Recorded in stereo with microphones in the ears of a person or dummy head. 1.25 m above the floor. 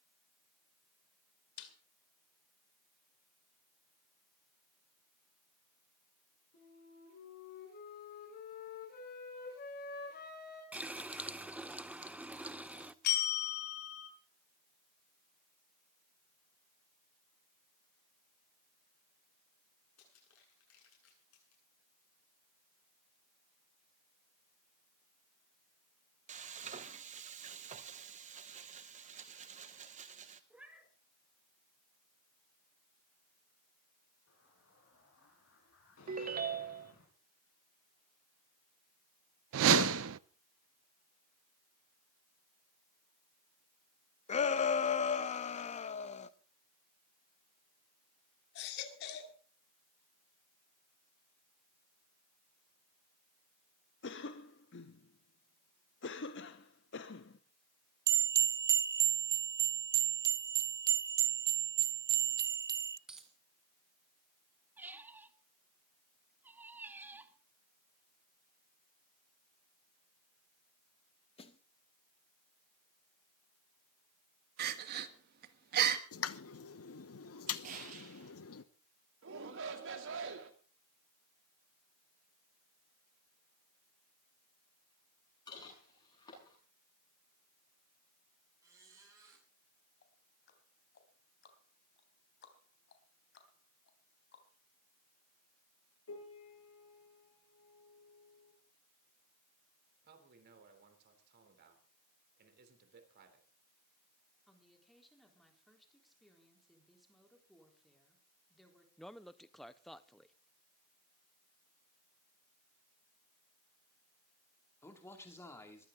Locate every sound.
1.6 s a snare drum: 70° left (ahead or behind), 2.5 m
6.5 s a flute: 55° left (ahead or behind), 7.5 m
10.7 s a running tap: 5° right (ahead or behind), 0.6 m
13.0 s a bell: 65° left (ahead or behind), 6.5 m
20.0 s crushing: 75° left (ahead or behind), 8.5 m
26.3 s frying: 35° right (ahead or behind), 1.2 m
30.5 s a cat meowing: 5° right (ahead or behind), 2.5 m
34.3 s an explosion: 85° left, 6.5 m
36.1 s a ringtone: 45° right (ahead or behind), 0.8 m
39.5 s a whoosh: 75° right (ahead or behind), 0.5 m
44.3 s a shout: 40° left (ahead or behind), 0.9 m
48.5 s a baby crying: 65° left (ahead or behind), 2.5 m
54.0 s a cough: 55° left (ahead or behind), 1.1 m
58.1 s a bell: 20° right (ahead or behind), 0.6 m
63.1 s a dropped coin: 5° right (ahead or behind), 2 m
64.8 s a squeak: 5° right (ahead or behind), 1.2 m
71.4 s a snare drum: 30° left (ahead or behind), 0.9 m
74.6 s crying: 55° right (ahead or behind), 1.7 m
76.1 s a pop: 70° left (ahead or behind), 1.0 m
77.6 s a gunshot: 45° right (ahead or behind), 6.5 m
79.2 s a shout: 70° right (ahead or behind), 3 m
85.5 s dishes clattering: 25° left (ahead or behind), 9.5 m
88.6 s a squeak: 15° right (ahead or behind), 8 m
90.0 s ticking: 65° left (ahead or behind), 3 m
96.1 s a piano: 85° left, 9 m
100.0 s a man speaking: 55° right (ahead or behind), 3.5 m
104.5 s a woman speaking: 5° left (ahead or behind), 4 m
109.0 s a man speaking: 5° left (ahead or behind), 0.7 m
114.8 s a man speaking: 15° left (ahead or behind), 2.5 m